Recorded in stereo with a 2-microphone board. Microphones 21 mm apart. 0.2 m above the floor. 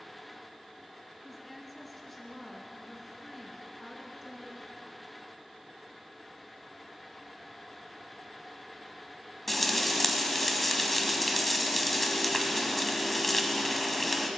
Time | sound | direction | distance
1.2 | a woman speaking | centre (ahead or behind) | 2 m
9.5 | frying | 10° left (ahead or behind) | 1.4 m